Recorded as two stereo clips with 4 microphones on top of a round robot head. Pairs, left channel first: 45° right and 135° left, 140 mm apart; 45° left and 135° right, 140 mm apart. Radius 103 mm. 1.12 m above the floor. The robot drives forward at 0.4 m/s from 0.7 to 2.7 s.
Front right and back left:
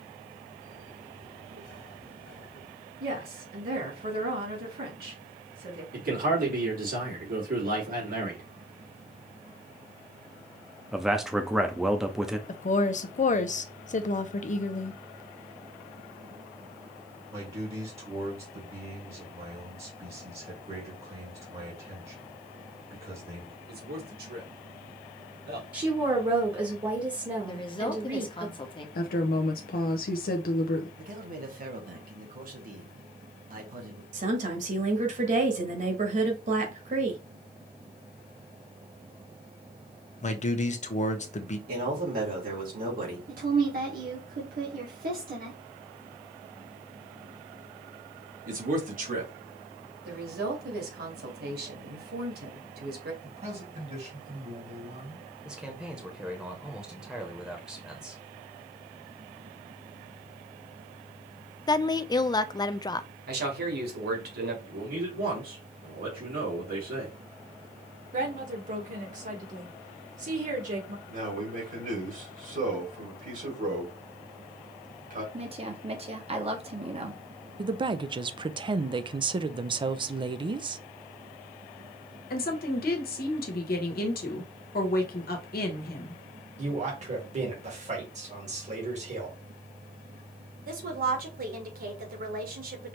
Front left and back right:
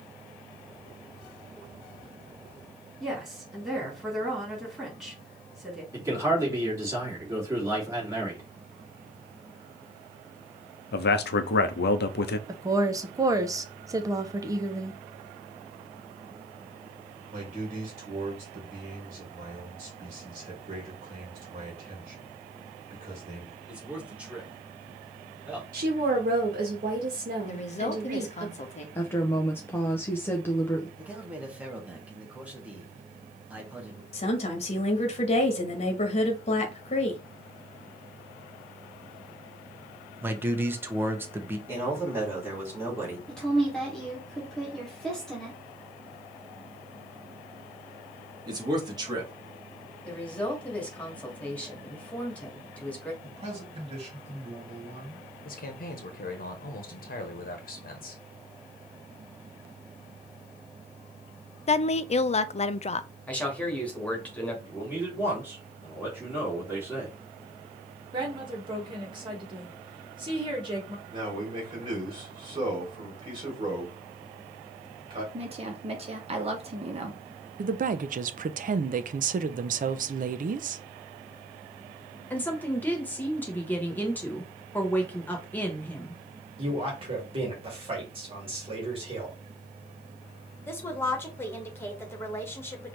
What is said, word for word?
Yes, and there, further on, are the French, said Dick. It can hardly be your desire to go through life unmarried. A vast regret welled up within. Of course, of course, said Lawford eagerly. My duties towards the beings of my own species had greater claims to my attention, because they... It's worth the trip. Hell. She wore a robe as white as snow. The result of this consulting. After a moment's pause, he said deliberately. The Count made a faro bank in the course of the evening. I put him... Sometimes he lingered for days in the neighborhood of Black Creek. My duties towards the be... In all the meadow there was nobody. You told me that you could put your fist in it. It's worth the trip. The result of his consultation informed him to his great present condition and normal one. His campaigns were carried on almost entirely without expense. Suddenly, ill luck let him drop. I shall here use the word to denote... We'll meet at once, and I'll let you know what they say. Grandmother broke in excitedly. See here, Jake. Now we make a noose, so, from a piece of rope... Cut. Mitya, Mitya, I loved him, you know. Do the baggages pretend they considered themselves ladies? And something did seem to be getting into, or waking up in him. You ought to have been at the fights on Slater's Hill. This would logically indicate that the relationship between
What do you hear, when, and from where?
3.0 s a woman speaking: 135° left, 3.5 m
5.9 s a man speaking: 155° left, 3 m
10.9 s a man speaking: 45° left, 0.7 m
12.5 s a woman speaking: 70° right, 0.8 m
17.3 s a man speaking: straight behind, 2.0 m
23.7 s a man speaking: 145° left, 2.5 m
25.7 s a woman speaking: 165° right, 1.5 m
27.5 s a woman speaking: 10° left, 1.2 m
28.9 s a woman speaking: 30° right, 0.6 m
31.0 s a man speaking: 145° left, 1.6 m
34.1 s a woman speaking: 95° left, 1.2 m
40.2 s a man speaking: 60° right, 1.0 m
41.7 s a man speaking: 150° left, 3 m
43.3 s a woman speaking: 130° left, 1.7 m
48.5 s a man speaking: 165° left, 1.9 m
50.0 s a woman speaking: 125° left, 1.9 m
53.2 s a man speaking: 175° left, 3 m
55.5 s a man speaking: 50° left, 1.1 m
61.7 s a woman speaking: 10° left, 0.5 m
63.3 s a man speaking: 125° left, 1.8 m
64.7 s a man speaking: 150° left, 3 m
68.1 s a woman speaking: 170° left, 2.5 m
71.1 s a man speaking: 165° left, 3 m
75.3 s a woman speaking: straight behind, 1.5 m
77.6 s a woman speaking: 165° right, 0.5 m
82.3 s a woman speaking: 35° right, 1.4 m
86.6 s a man speaking: 175° left, 2.5 m
90.7 s a woman speaking: 120° left, 1.5 m